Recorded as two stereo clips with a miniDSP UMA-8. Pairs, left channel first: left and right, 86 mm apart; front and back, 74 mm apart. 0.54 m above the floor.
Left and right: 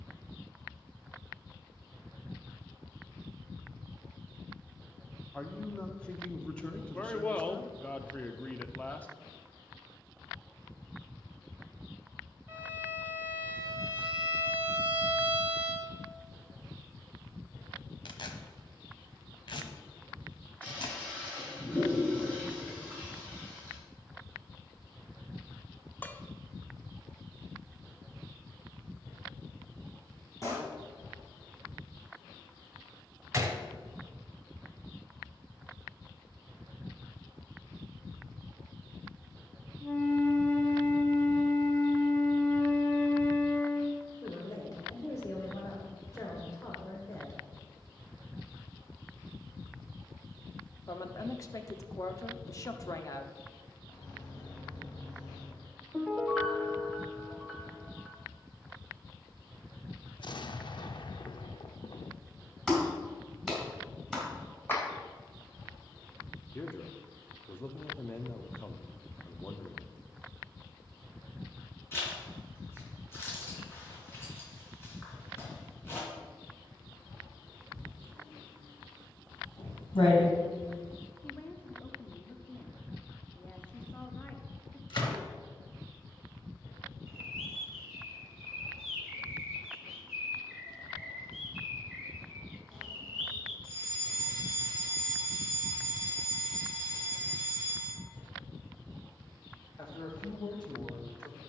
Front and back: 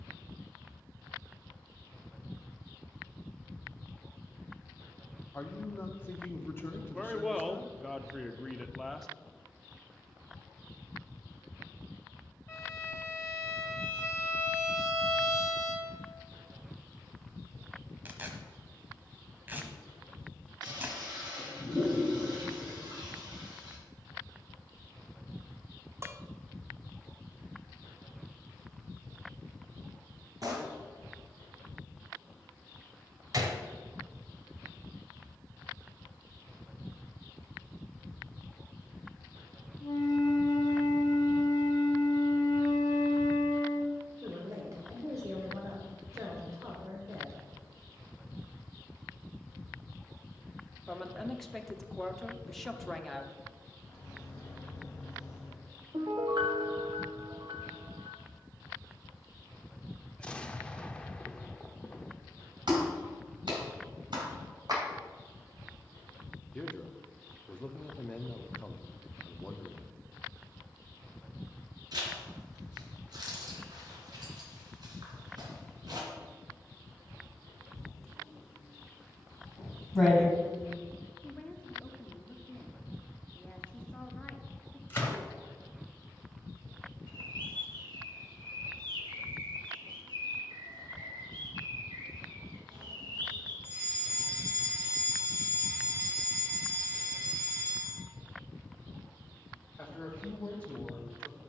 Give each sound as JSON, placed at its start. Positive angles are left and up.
{"t": 5.3, "sound": "a man speaking", "azimuth_deg": 25, "distance_m": 1.0}
{"t": 6.9, "sound": "a man speaking", "azimuth_deg": 80, "distance_m": 0.6}
{"t": 12.5, "sound": "a violin", "azimuth_deg": -25, "distance_m": 1.8}
{"t": 18.1, "sound": "tearing paper", "azimuth_deg": 115, "distance_m": 1.1}
{"t": 20.6, "sound": "a toilet flushing", "azimuth_deg": 160, "distance_m": 4.0}
{"t": 26.0, "sound": "dishes clattering", "azimuth_deg": 150, "distance_m": 0.5}
{"t": 30.4, "sound": "a pop", "azimuth_deg": 145, "distance_m": 3.0}
{"t": 33.3, "sound": "a gunshot", "azimuth_deg": -150, "distance_m": 1.4}
{"t": 39.8, "sound": "a flute", "azimuth_deg": 20, "distance_m": 1.0}
{"t": 44.2, "sound": "a woman speaking", "azimuth_deg": 140, "distance_m": 1.6}
{"t": 50.9, "sound": "a woman speaking", "azimuth_deg": 85, "distance_m": 0.8}
{"t": 53.9, "sound": "a microwave", "azimuth_deg": 50, "distance_m": 2.5}
{"t": 55.9, "sound": "a piano", "azimuth_deg": 175, "distance_m": 0.7}
{"t": 60.2, "sound": "an explosion", "azimuth_deg": 75, "distance_m": 0.5}
{"t": 62.7, "sound": "a clap", "azimuth_deg": 175, "distance_m": 3.0}
{"t": 64.7, "sound": "a clap", "azimuth_deg": 155, "distance_m": 2.5}
{"t": 66.5, "sound": "a man speaking", "azimuth_deg": 60, "distance_m": 0.7}
{"t": 71.9, "sound": "a zipper", "azimuth_deg": 150, "distance_m": 3.0}
{"t": 77.7, "sound": "writing", "azimuth_deg": 90, "distance_m": 3.0}
{"t": 81.2, "sound": "a woman speaking", "azimuth_deg": 60, "distance_m": 0.9}
{"t": 84.9, "sound": "a gunshot", "azimuth_deg": 60, "distance_m": 2.5}
{"t": 87.1, "sound": "a bird", "azimuth_deg": 180, "distance_m": 2.5}
{"t": 93.6, "sound": "a fire alarm", "azimuth_deg": 120, "distance_m": 4.5}
{"t": 99.8, "sound": "a man speaking", "azimuth_deg": 70, "distance_m": 2.0}